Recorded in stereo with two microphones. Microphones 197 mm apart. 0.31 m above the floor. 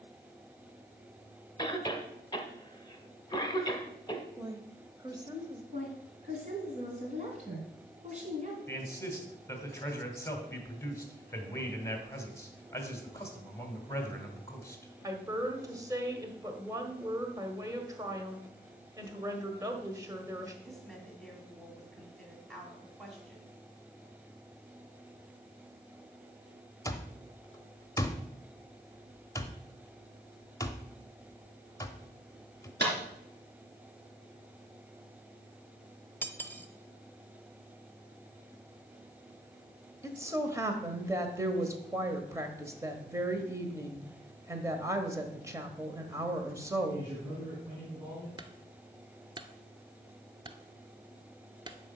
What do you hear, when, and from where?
1.6 s a cough: 25° left (ahead or behind), 1.3 m
4.4 s a woman speaking: 20° right (ahead or behind), 1.5 m
5.7 s a woman speaking: 40° right (ahead or behind), 2.5 m
8.7 s a man speaking: 15° left (ahead or behind), 2.0 m
15.0 s a woman speaking: 15° right (ahead or behind), 1.3 m
20.6 s a woman speaking: centre (ahead or behind), 3 m
26.9 s an alarm clock: 20° left (ahead or behind), 0.8 m
32.8 s a clap: 65° right (ahead or behind), 3 m
36.2 s cutlery clinking: 10° left (ahead or behind), 0.8 m
40.0 s a woman speaking: 15° right (ahead or behind), 1.1 m
46.9 s a man speaking: 10° right (ahead or behind), 3.5 m
48.4 s a clunk: 25° right (ahead or behind), 0.7 m